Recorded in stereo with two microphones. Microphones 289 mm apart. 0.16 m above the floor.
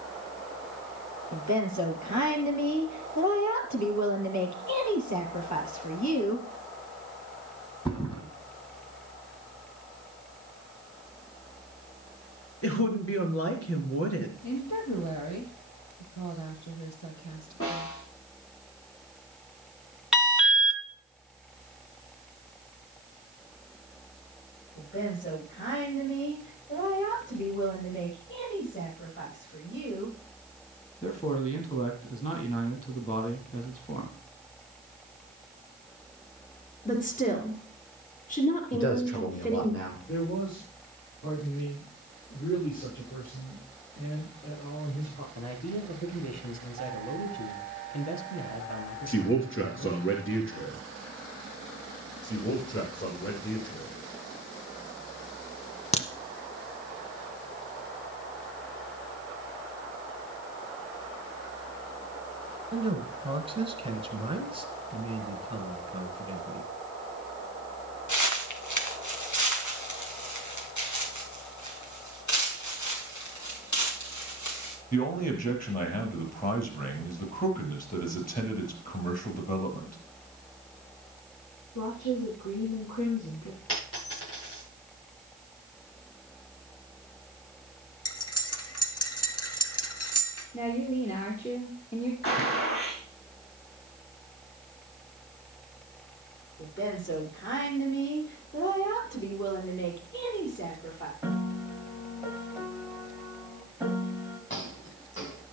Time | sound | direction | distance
1.3 | a woman speaking | 70° left (ahead or behind) | 3.5 m
7.8 | a thud | 15° left (ahead or behind) | 3 m
12.6 | a woman speaking | 50° left (ahead or behind) | 2.5 m
14.4 | a woman speaking | 70° left (ahead or behind) | 5 m
17.6 | a snare drum | 50° left (ahead or behind) | 7.5 m
20.1 | an alarm | centre (ahead or behind) | 1.8 m
24.8 | a woman speaking | 40° left (ahead or behind) | 7.5 m
31.0 | a man speaking | 25° left (ahead or behind) | 4 m
36.9 | a woman speaking | 25° left (ahead or behind) | 3 m
38.7 | a man speaking | 40° left (ahead or behind) | 7 m
40.1 | a man speaking | 45° left (ahead or behind) | 7.5 m
45.4 | a man speaking | 65° left (ahead or behind) | 4 m
49.1 | a man speaking | 45° left (ahead or behind) | 3 m
52.2 | a man speaking | 40° left (ahead or behind) | 5.5 m
55.9 | a crack | 25° left (ahead or behind) | 1.1 m
62.7 | a man speaking | 20° right (ahead or behind) | 1.8 m
68.1 | footsteps | 85° left | 1.8 m
74.9 | a man speaking | 30° left (ahead or behind) | 4 m
81.8 | a woman speaking | 65° left (ahead or behind) | 4.5 m
83.7 | a dropped coin | 50° left (ahead or behind) | 9 m
88.0 | cutlery clinking | 55° left (ahead or behind) | 1.4 m
90.5 | a woman speaking | 25° left (ahead or behind) | 2.5 m
92.2 | a gunshot | 35° left (ahead or behind) | 6.5 m
96.6 | a woman speaking | 40° left (ahead or behind) | 5 m
101.2 | a piano | 5° right (ahead or behind) | 2 m
104.5 | footsteps | 40° left (ahead or behind) | 8.5 m